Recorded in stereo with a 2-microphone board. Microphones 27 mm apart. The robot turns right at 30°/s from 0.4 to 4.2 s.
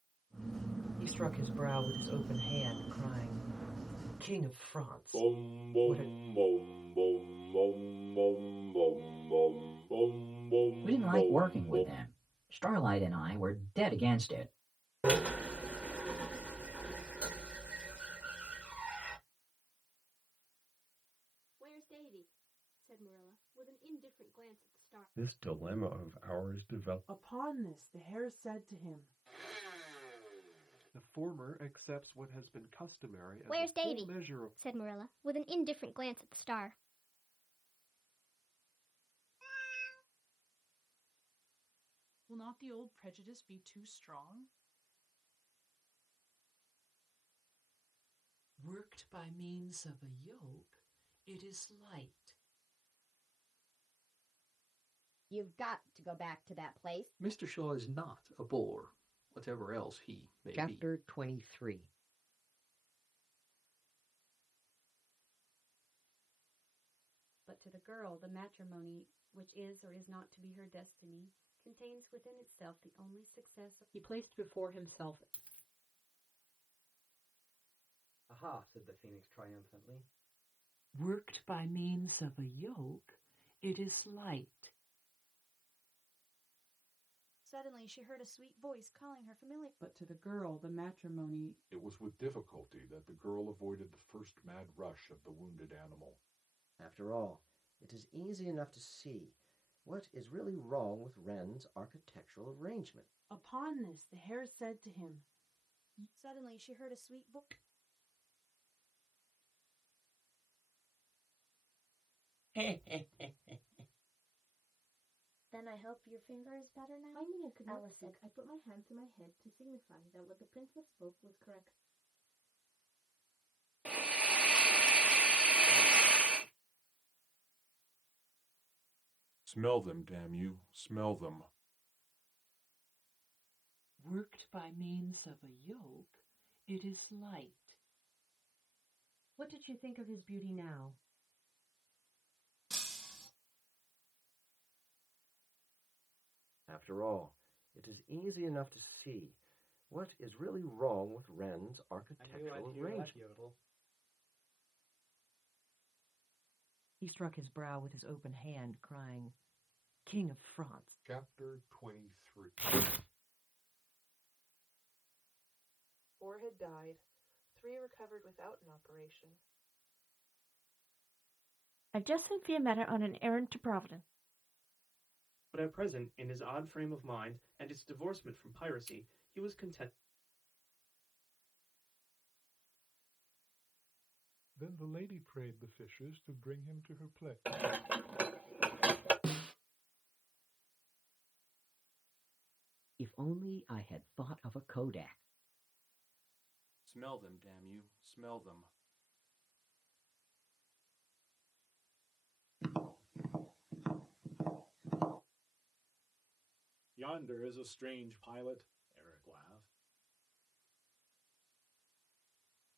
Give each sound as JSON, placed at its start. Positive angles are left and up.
{"t": 1.0, "sound": "a woman speaking", "azimuth_deg": -140, "distance_m": 4.0}
{"t": 5.1, "sound": "singing", "side_deg": -25, "distance_m": 3.5}
{"t": 10.8, "sound": "a man speaking", "side_deg": -30, "distance_m": 3.0}
{"t": 15.0, "sound": "a drill", "side_deg": -55, "distance_m": 2.0}
{"t": 21.6, "sound": "a woman speaking", "side_deg": -25, "distance_m": 3.5}
{"t": 25.2, "sound": "a man speaking", "side_deg": -85, "distance_m": 1.2}
{"t": 27.1, "sound": "a woman speaking", "side_deg": -5, "distance_m": 2.0}
{"t": 29.3, "sound": "a blender", "side_deg": -15, "distance_m": 3.5}
{"t": 30.9, "sound": "a man speaking", "side_deg": -65, "distance_m": 1.3}
{"t": 33.5, "sound": "a woman speaking", "side_deg": 35, "distance_m": 0.5}
{"t": 39.4, "sound": "a cat meowing", "side_deg": 15, "distance_m": 0.8}
{"t": 42.3, "sound": "a woman speaking", "side_deg": 25, "distance_m": 1.4}
{"t": 48.6, "sound": "a woman speaking", "side_deg": -15, "distance_m": 4.5}
{"t": 55.3, "sound": "a woman speaking", "side_deg": 25, "distance_m": 0.7}
{"t": 57.2, "sound": "a man speaking", "side_deg": 15, "distance_m": 1.7}
{"t": 60.5, "sound": "a man speaking", "side_deg": -35, "distance_m": 0.8}
{"t": 67.5, "sound": "a woman speaking", "side_deg": -65, "distance_m": 1.8}
{"t": 73.9, "sound": "a woman speaking", "side_deg": 55, "distance_m": 1.4}
{"t": 75.3, "sound": "a dropped coin", "side_deg": -40, "distance_m": 2.0}
{"t": 78.3, "sound": "a man speaking", "side_deg": -40, "distance_m": 3.0}
{"t": 80.9, "sound": "a woman speaking", "side_deg": 75, "distance_m": 1.0}
{"t": 87.5, "sound": "a woman speaking", "side_deg": -25, "distance_m": 1.3}
{"t": 89.8, "sound": "a woman speaking", "side_deg": -5, "distance_m": 1.6}
{"t": 91.7, "sound": "a man speaking", "side_deg": -25, "distance_m": 3.5}
{"t": 96.8, "sound": "a man speaking", "side_deg": 20, "distance_m": 1.1}
{"t": 103.3, "sound": "a woman speaking", "side_deg": -35, "distance_m": 2.0}
{"t": 106.2, "sound": "a woman speaking", "side_deg": -10, "distance_m": 2.0}
{"t": 107.5, "sound": "a camera shutter", "side_deg": -45, "distance_m": 1.4}
{"t": 112.5, "sound": "laughter", "side_deg": -55, "distance_m": 2.5}
{"t": 115.5, "sound": "a woman speaking", "side_deg": -35, "distance_m": 3.5}
{"t": 117.1, "sound": "a woman speaking", "side_deg": -65, "distance_m": 2.5}
{"t": 123.8, "sound": "a hiss", "side_deg": -45, "distance_m": 0.7}
{"t": 129.5, "sound": "a man speaking", "side_deg": -10, "distance_m": 1.2}
{"t": 134.0, "sound": "a woman speaking", "side_deg": -65, "distance_m": 2.0}
{"t": 139.4, "sound": "a woman speaking", "side_deg": -65, "distance_m": 1.1}
{"t": 142.7, "sound": "breaking glass", "side_deg": -15, "distance_m": 4.5}
{"t": 146.7, "sound": "a man speaking", "side_deg": -80, "distance_m": 1.2}
{"t": 152.2, "sound": "a man speaking", "side_deg": -45, "distance_m": 2.5}
{"t": 157.0, "sound": "a woman speaking", "side_deg": -55, "distance_m": 0.7}
{"t": 161.1, "sound": "a man speaking", "side_deg": -15, "distance_m": 3.5}
{"t": 162.6, "sound": "tearing paper", "side_deg": -55, "distance_m": 0.6}
{"t": 166.2, "sound": "a woman speaking", "side_deg": -40, "distance_m": 4.0}
{"t": 171.9, "sound": "a woman speaking", "side_deg": -65, "distance_m": 0.5}
{"t": 175.5, "sound": "a man speaking", "side_deg": -25, "distance_m": 3.5}
{"t": 178.9, "sound": "scissors", "side_deg": -20, "distance_m": 3.5}
{"t": 184.6, "sound": "a man speaking", "side_deg": -65, "distance_m": 1.0}
{"t": 187.4, "sound": "dishes clattering", "side_deg": -60, "distance_m": 1.2}
{"t": 189.2, "sound": "a snare drum", "side_deg": -40, "distance_m": 0.7}
{"t": 193.0, "sound": "a man speaking", "side_deg": 50, "distance_m": 0.5}
{"t": 196.9, "sound": "a man speaking", "side_deg": 5, "distance_m": 1.8}
{"t": 202.6, "sound": "tapping", "side_deg": 5, "distance_m": 0.5}
{"t": 207.0, "sound": "a man speaking", "side_deg": -15, "distance_m": 2.5}